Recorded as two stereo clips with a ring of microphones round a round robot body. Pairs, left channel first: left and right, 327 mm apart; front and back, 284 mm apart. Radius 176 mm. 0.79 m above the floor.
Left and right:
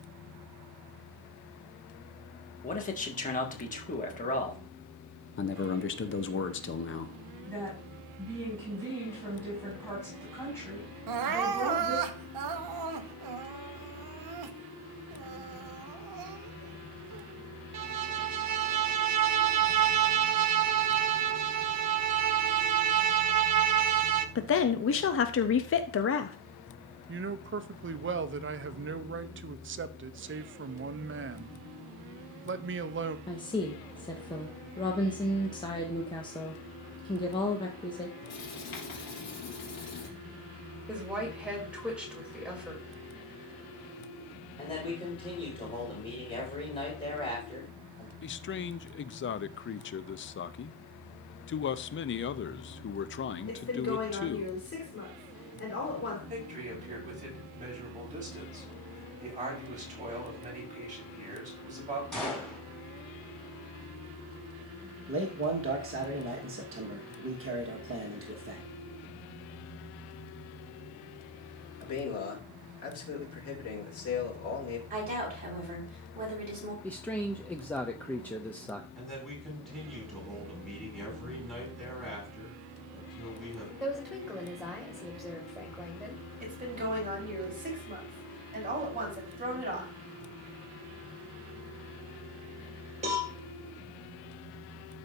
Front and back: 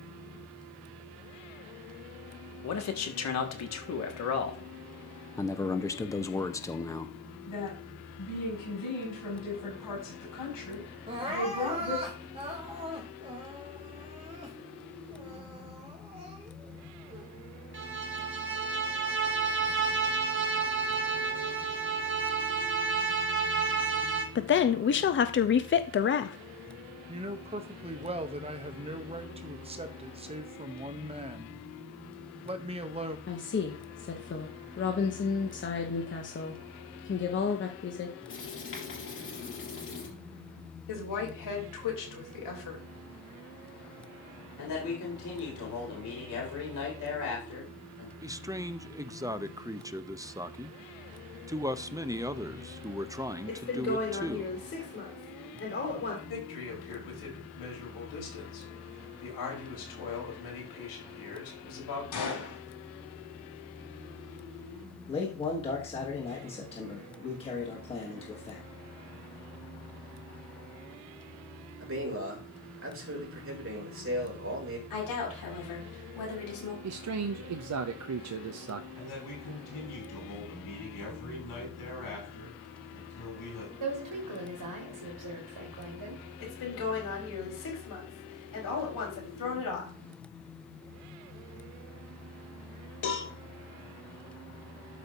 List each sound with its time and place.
2.6 s a man speaking: 25° left, 1.7 m
5.4 s a man speaking: 75° left, 0.8 m
7.5 s a woman speaking: 5° left, 6 m
11.1 s crying: 110° right, 0.6 m
17.7 s a violin: 125° right, 0.8 m
24.4 s a woman speaking: 45° left, 0.7 m
27.1 s a man speaking: 120° right, 0.7 m
33.3 s a woman speaking: 20° left, 1.2 m
38.3 s writing: 45° left, 3.5 m
40.9 s a woman speaking: 5° right, 3 m
44.6 s a man speaking: 15° left, 4.5 m
48.2 s a man speaking: 110° left, 0.5 m
53.5 s a woman speaking: 40° left, 3.5 m
56.3 s a man speaking: 20° right, 4 m
62.1 s a gunshot: straight ahead, 6.5 m
65.1 s a man speaking: 60° right, 1.3 m
71.8 s a man speaking: 135° left, 3 m
74.9 s a woman speaking: 25° right, 5 m
76.8 s a man speaking: 175° left, 0.6 m
79.0 s a man speaking: straight ahead, 6.5 m
83.8 s a woman speaking: straight behind, 1.6 m
86.4 s a woman speaking: 25° right, 4 m
93.0 s a cowbell: 20° right, 3 m